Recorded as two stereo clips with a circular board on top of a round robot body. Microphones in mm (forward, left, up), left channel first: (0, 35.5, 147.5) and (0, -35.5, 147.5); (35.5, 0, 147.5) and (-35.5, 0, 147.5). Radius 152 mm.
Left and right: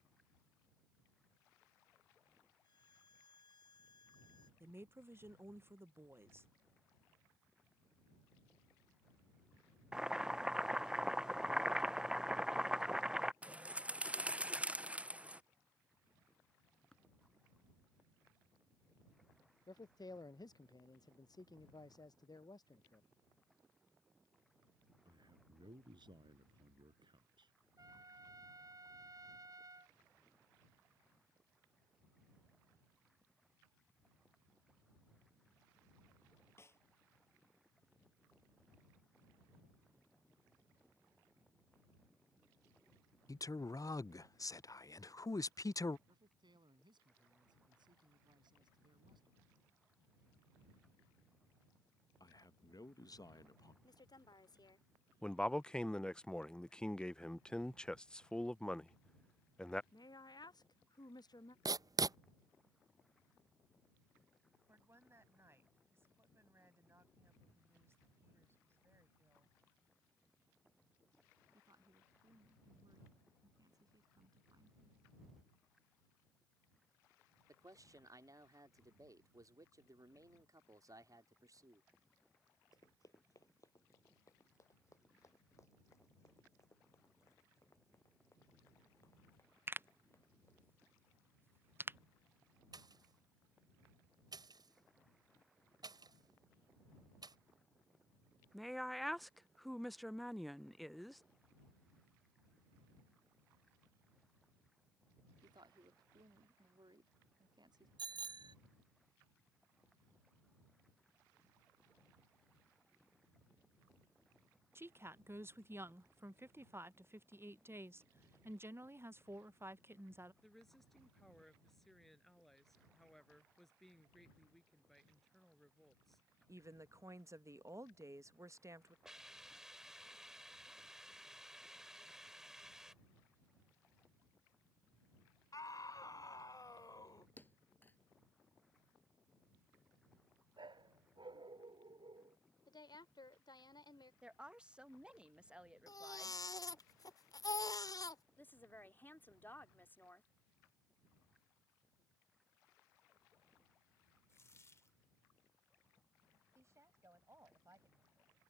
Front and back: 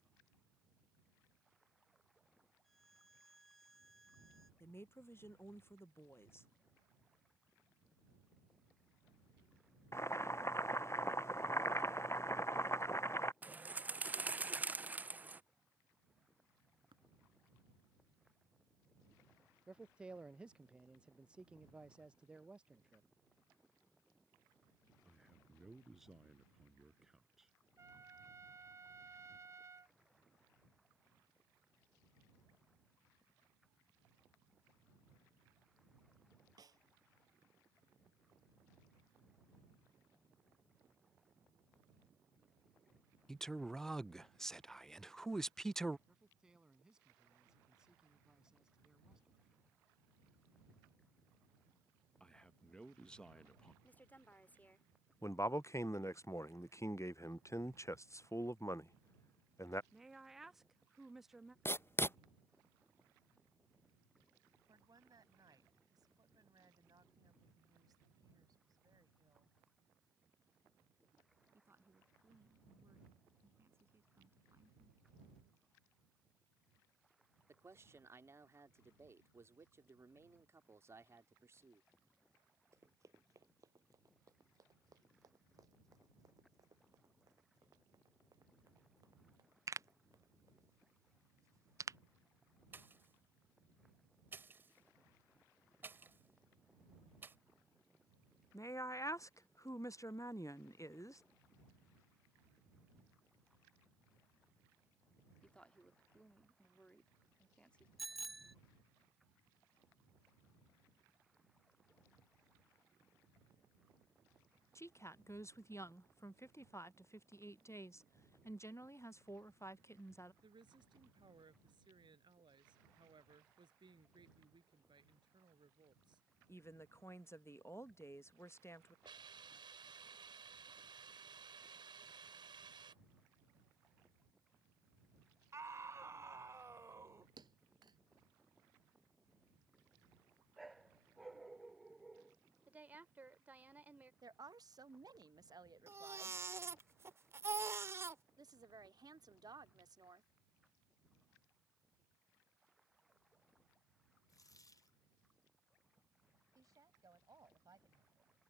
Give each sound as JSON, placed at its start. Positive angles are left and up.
{"t": 2.6, "sound": "a violin", "azimuth_deg": 85}
{"t": 4.6, "sound": "a woman speaking", "azimuth_deg": -45}
{"t": 9.9, "sound": "boiling", "azimuth_deg": -15}
{"t": 13.4, "sound": "a bird", "azimuth_deg": -140}
{"t": 16.9, "sound": "tapping", "azimuth_deg": 170}
{"t": 19.7, "sound": "a man speaking", "azimuth_deg": 105}
{"t": 25.1, "sound": "a man speaking", "azimuth_deg": -95}
{"t": 27.8, "sound": "a trumpet", "azimuth_deg": -130}
{"t": 36.6, "sound": "a snare drum", "azimuth_deg": 145}
{"t": 43.3, "sound": "a man speaking", "azimuth_deg": 80}
{"t": 46.1, "sound": "a man speaking", "azimuth_deg": -100}
{"t": 52.2, "sound": "a man speaking", "azimuth_deg": 75}
{"t": 53.8, "sound": "a woman speaking", "azimuth_deg": 70}
{"t": 55.2, "sound": "a man speaking", "azimuth_deg": 15}
{"t": 59.9, "sound": "a woman speaking", "azimuth_deg": 95}
{"t": 61.6, "sound": "writing", "azimuth_deg": -60}
{"t": 64.7, "sound": "a woman speaking", "azimuth_deg": -145}
{"t": 71.5, "sound": "a woman speaking", "azimuth_deg": -125}
{"t": 77.5, "sound": "a man speaking", "azimuth_deg": -130}
{"t": 82.7, "sound": "running footsteps", "azimuth_deg": 130}
{"t": 89.7, "sound": "a pop", "azimuth_deg": -145}
{"t": 92.7, "sound": "a pop", "azimuth_deg": -115}
{"t": 98.5, "sound": "a woman speaking", "azimuth_deg": 0}
{"t": 105.4, "sound": "a woman speaking", "azimuth_deg": -75}
{"t": 108.0, "sound": "a bicycle bell", "azimuth_deg": -95}
{"t": 114.8, "sound": "a woman speaking", "azimuth_deg": -40}
{"t": 120.4, "sound": "a woman speaking", "azimuth_deg": 175}
{"t": 126.5, "sound": "a woman speaking", "azimuth_deg": -50}
{"t": 129.1, "sound": "a hiss", "azimuth_deg": -175}
{"t": 135.5, "sound": "a scream", "azimuth_deg": 130}
{"t": 137.4, "sound": "a thud", "azimuth_deg": 155}
{"t": 140.6, "sound": "a dog barking", "azimuth_deg": -90}
{"t": 142.7, "sound": "a woman speaking", "azimuth_deg": 110}
{"t": 144.2, "sound": "a woman speaking", "azimuth_deg": -165}
{"t": 145.9, "sound": "a baby crying", "azimuth_deg": 125}
{"t": 148.4, "sound": "a woman speaking", "azimuth_deg": 155}
{"t": 154.3, "sound": "a dropped coin", "azimuth_deg": 40}
{"t": 156.6, "sound": "a woman speaking", "azimuth_deg": -140}